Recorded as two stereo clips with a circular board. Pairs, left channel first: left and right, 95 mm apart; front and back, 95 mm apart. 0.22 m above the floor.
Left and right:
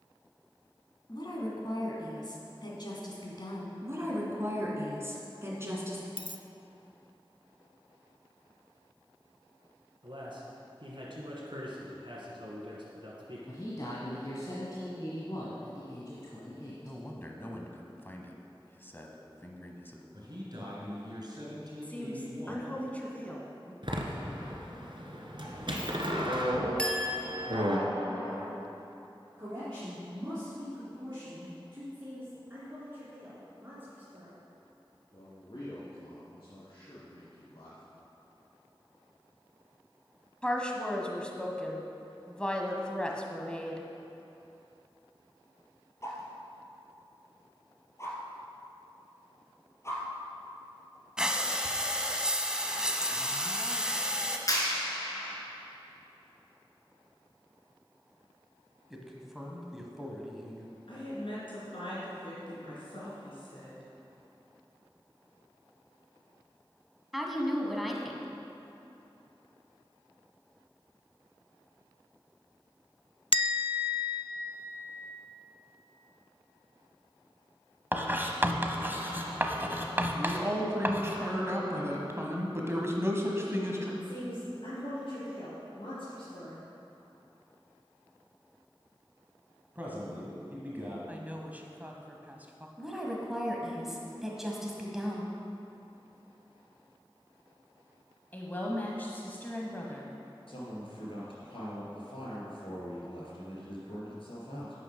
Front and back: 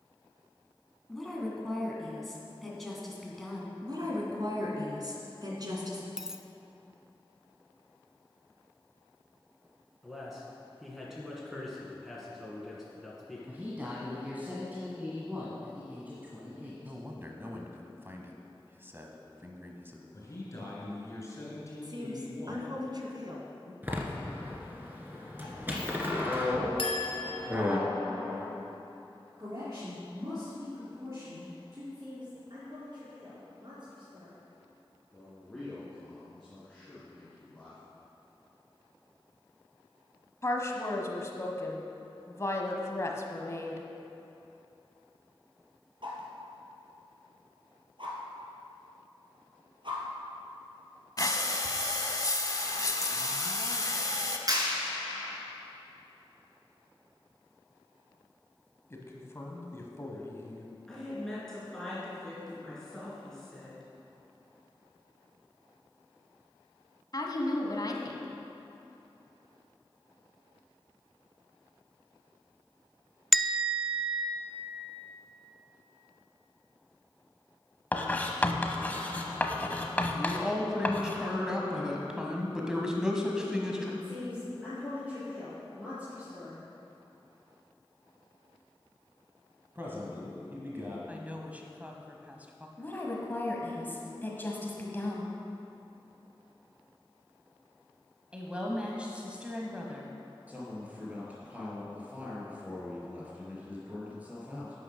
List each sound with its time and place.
1.1 s a woman speaking: 85° left, 2.5 m
3.8 s a woman speaking: 145° right, 2 m
6.2 s a dropped coin: 95° left, 0.5 m
10.0 s a man speaking: 95° right, 1.8 m
13.5 s a man speaking: 115° left, 1.5 m
16.8 s a man speaking: 135° left, 1.2 m
20.1 s a man speaking: 55° right, 3 m
21.8 s a woman speaking: 160° left, 1.7 m
23.8 s a door slam: 115° right, 1.7 m
26.8 s a clink: 10° left, 3 m
29.4 s a man speaking: 140° right, 4 m
31.9 s a woman speaking: 155° right, 3 m
35.1 s a man speaking: 85° left, 2.5 m
40.4 s a woman speaking: 20° left, 1.1 m
46.0 s a whoosh: 150° left, 2 m
51.2 s breathing: 10° right, 0.8 m
54.5 s a clap: 135° left, 2.5 m
58.9 s a man speaking: 5° right, 1.3 m
60.9 s a woman speaking: 85° left, 3.5 m
67.1 s a woman speaking: straight ahead, 1.4 m
73.3 s a bell: 90° left, 0.5 m
77.9 s writing: 55° right, 1.0 m
80.2 s a man speaking: 105° right, 1.4 m
84.0 s a woman speaking: 105° left, 4 m
89.8 s a man speaking: 140° right, 1.6 m
91.1 s a woman speaking: 135° right, 1.0 m
92.8 s a woman speaking: 10° right, 1.6 m
98.3 s a woman speaking: 120° left, 1.0 m
100.5 s a man speaking: 105° left, 3.5 m